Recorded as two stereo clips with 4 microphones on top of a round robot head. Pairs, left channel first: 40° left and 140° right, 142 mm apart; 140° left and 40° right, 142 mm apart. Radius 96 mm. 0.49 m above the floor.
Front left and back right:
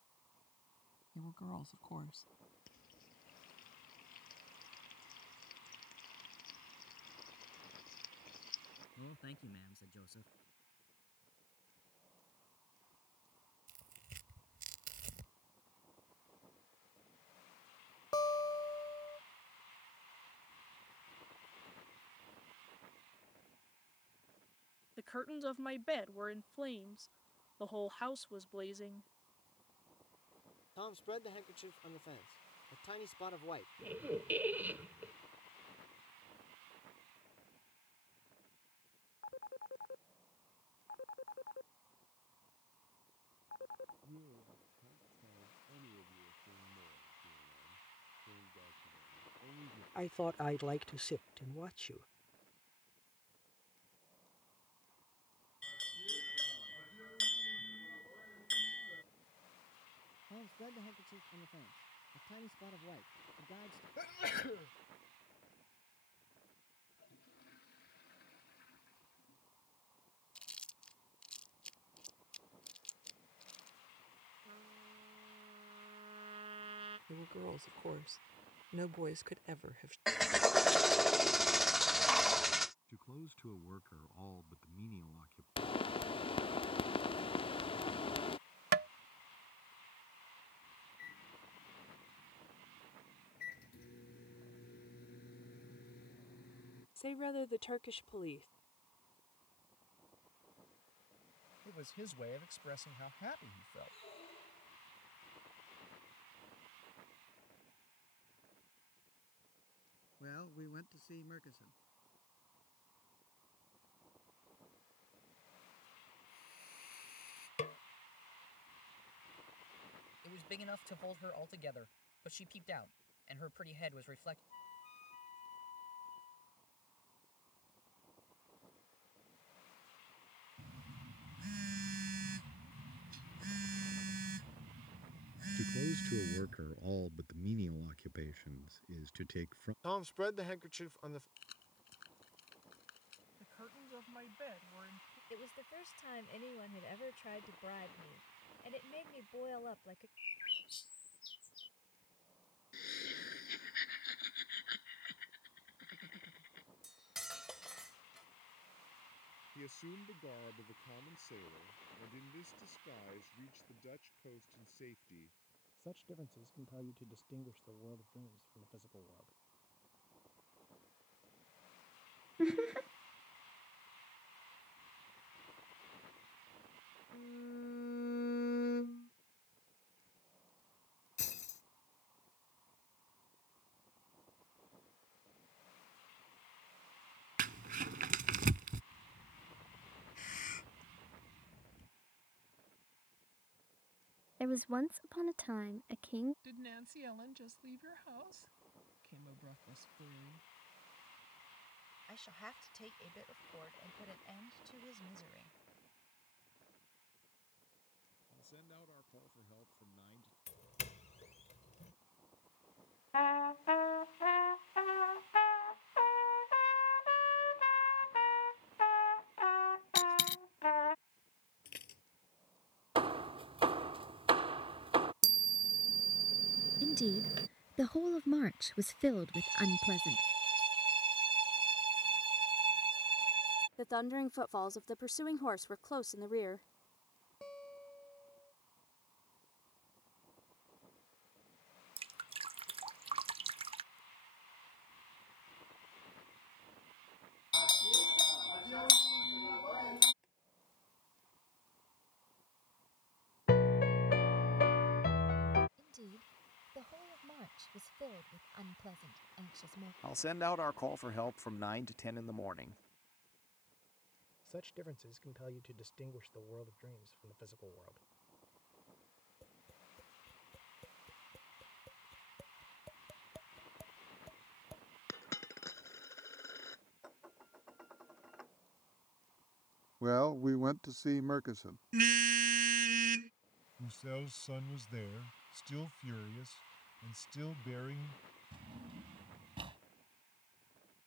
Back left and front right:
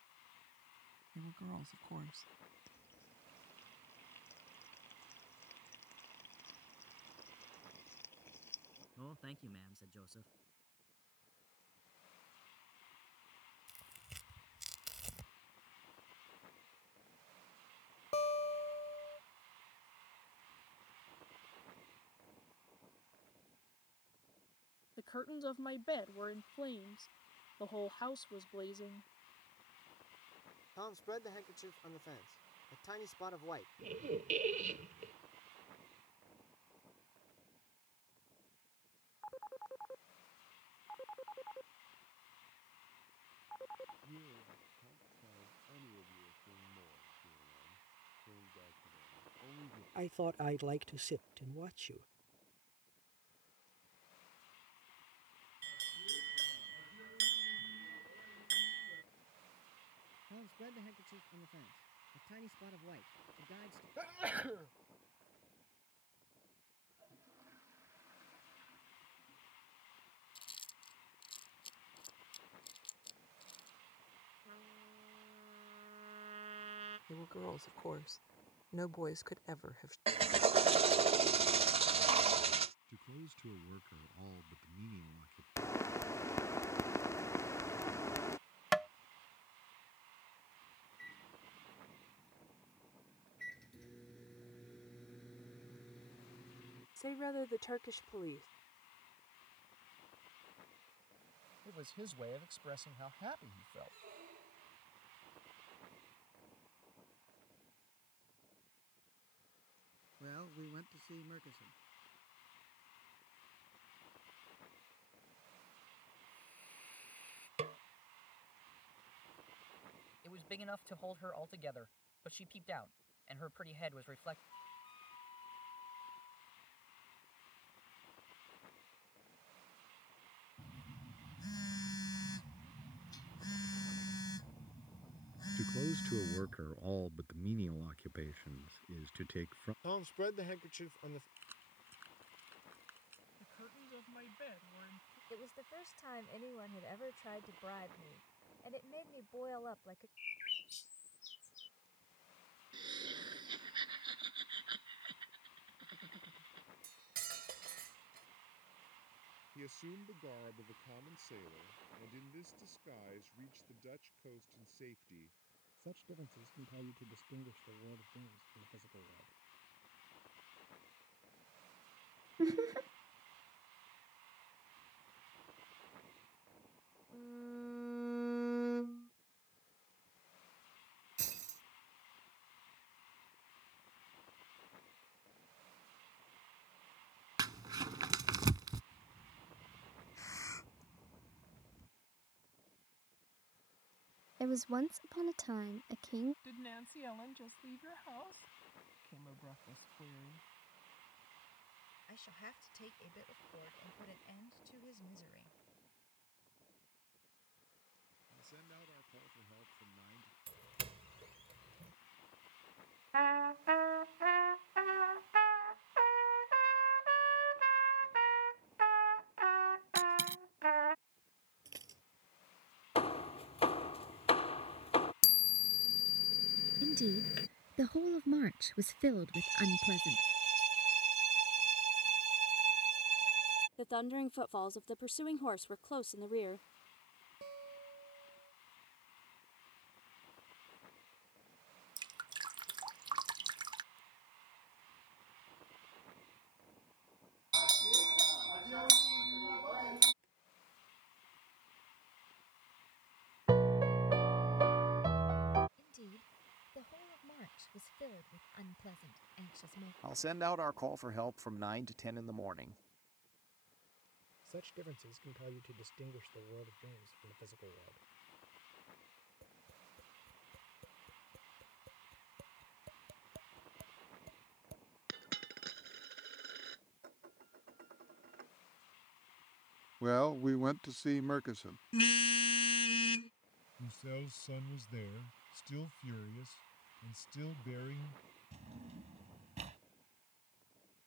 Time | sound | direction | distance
1.1 | a woman speaking | 15° right | ?
2.7 | frying | 65° left | ?
9.0 | a man speaking | 45° left | ?
13.7 | tearing paper | 130° right | ?
18.1 | a guitar | 100° left | ?
25.0 | a woman speaking | 130° left | ?
30.8 | a man speaking | 80° left | ?
33.8 | a squeak | 60° right | ?
39.2 | a phone ringing | 60° left | ?
44.0 | a man speaking | 100° right | ?
50.0 | a man speaking | 40° right | ?
55.6 | a bell | 45° right | ?
60.3 | a man speaking | 20° right | ?
64.0 | a sneeze | 40° left | ?
66.9 | a toilet flushing | 35° left | ?
70.3 | chewing | 120° left | ?
74.5 | a trumpet | 85° right | ?
77.1 | a woman speaking | 155° right | ?
80.1 | a drill | 50° right | ?
82.9 | a man speaking | 35° right | ?
85.6 | a pop | 75° left | ?
88.7 | tapping | 130° right | ?
91.0 | a microwave | 55° left | ?
97.0 | a woman speaking | 80° left | ?
101.7 | a man speaking | 15° left | ?
103.8 | a squeak | 10° right | ?
110.2 | a man speaking | 10° left | ?
116.3 | a hiss | 60° left | ?
117.6 | a snare drum | 5° left | ?
120.2 | a man speaking | 60° left | ?
124.5 | a flute | 85° left | ?
130.6 | a phone buzzing | 155° right | ?
135.6 | a man speaking | 120° right | ?
139.8 | a man speaking | 130° left | ?
141.4 | keys jangling | 35° left | ?
143.4 | a woman speaking | 150° left | ?
145.3 | a woman speaking | 70° left | ?
150.2 | a bird | 95° left | ?
152.7 | laughter | 20° left | ?
156.8 | cutlery clinking | 50° right | ?
159.6 | a man speaking | straight ahead | ?
165.8 | a man speaking | 50° right | ?
172.4 | laughter | 60° right | ?
177.1 | a violin | 50° left | ?
181.2 | breaking glass | straight ahead | ?
187.4 | crumpling | 105° right | ?
188.9 | breathing | 70° left | ?
194.4 | a woman speaking | 70° right | ?
196.4 | a woman speaking | 140° right | ?
202.1 | a woman speaking | 125° left | ?
208.3 | a man speaking | 10° right | ?
210.5 | a doorbell | 5° left | ?
213.1 | a trumpet | 10° right | ?
219.9 | a dropped coin | 35° left | ?
221.7 | dishes clattering | 25° left | ?
222.9 | hammering | 175° left | ?
225.2 | a chime | 160° left | ?
226.8 | a woman speaking | 50° right | ?
229.3 | a violin | 85° right | ?
233.8 | a woman speaking | 100° left | ?
237.4 | a guitar | 45° right | ?
242.0 | dripping | 95° right | ?
247.5 | a bell | 5° left | ?
250.2 | boiling | 50° right | ?
253.5 | a piano | 25° left | ?
255.8 | a woman speaking | 160° left | ?
260.0 | a man speaking | 5° right | ?
264.4 | a man speaking | 45° right | ?
269.4 | tapping | 50° right | ?
275.1 | a dropped coin | 30° right | ?
277.0 | dishes clattering | 55° right | ?
280.0 | a man speaking | 130° right | ?
281.9 | a car horn | 165° right | ?
283.8 | a man speaking | 125° left | ?
288.5 | a drawer | 85° right | ?